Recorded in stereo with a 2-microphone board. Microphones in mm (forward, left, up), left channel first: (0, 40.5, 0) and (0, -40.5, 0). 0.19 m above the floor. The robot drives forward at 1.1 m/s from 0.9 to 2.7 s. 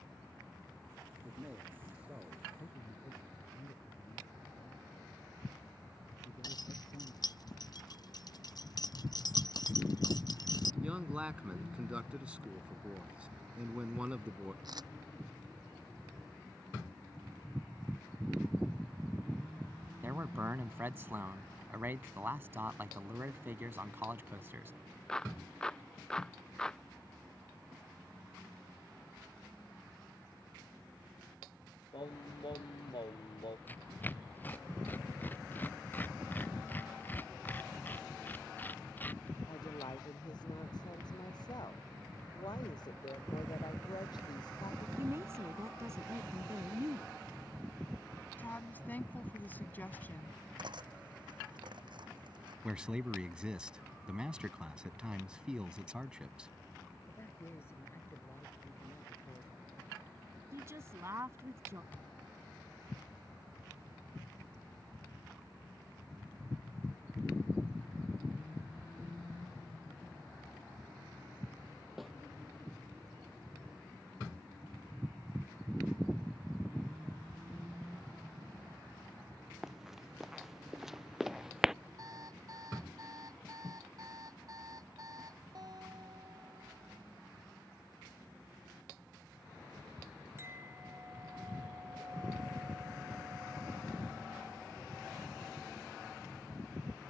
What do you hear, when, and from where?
1.2 s a man speaking: 15° right (ahead or behind)
2.6 s a man speaking: 50° left (ahead or behind)
6.4 s keys jangling: 55° left (ahead or behind)
10.8 s a man speaking: 15° right (ahead or behind)
14.6 s a camera shutter: 55° right (ahead or behind)
20.0 s a man speaking: 25° right (ahead or behind)
25.1 s a clap: 10° left (ahead or behind)
31.9 s singing: 75° left (ahead or behind)
33.7 s tearing paper: 25° left (ahead or behind)
39.5 s a woman speaking: 60° left (ahead or behind)
45.0 s a woman speaking: 30° right (ahead or behind)
48.4 s a woman speaking: 25° left (ahead or behind)
50.6 s cutlery clinking: 65° right (ahead or behind)
52.6 s a man speaking: 10° right (ahead or behind)
57.1 s a man speaking: 30° left (ahead or behind)
60.5 s a woman speaking: 35° right (ahead or behind)
61.9 s a thud: 20° left (ahead or behind)
72.0 s a snare drum: centre (ahead or behind)
79.6 s running footsteps: 5° right (ahead or behind)
82.0 s an alarm clock: 45° right (ahead or behind)
85.5 s a guitar: 50° right (ahead or behind)
90.4 s a clink: 30° right (ahead or behind)